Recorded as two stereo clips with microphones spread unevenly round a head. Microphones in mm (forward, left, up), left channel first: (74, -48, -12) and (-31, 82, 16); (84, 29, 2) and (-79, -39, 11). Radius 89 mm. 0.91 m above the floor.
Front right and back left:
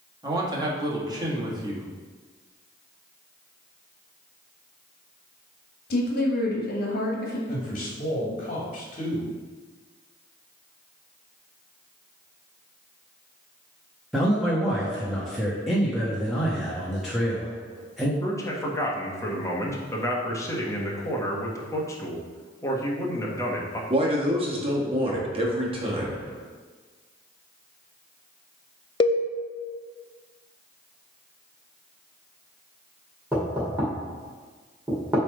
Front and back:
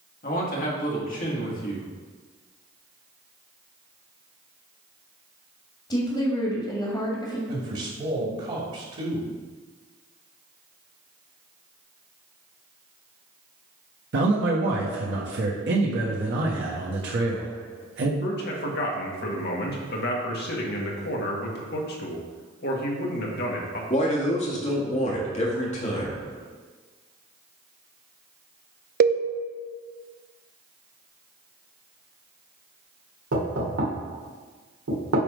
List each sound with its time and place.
0.2 s a man speaking: 60° left, 1.9 m
5.9 s a woman speaking: 35° right, 1.6 m
7.5 s a man speaking: 105° right, 1.9 m
14.1 s a man speaking: 135° right, 1.2 m
18.2 s a man speaking: 15° left, 1.5 m
23.9 s a man speaking: 70° left, 1.8 m
29.0 s a cowbell: 115° right, 0.7 m
33.3 s knocking: 145° right, 2 m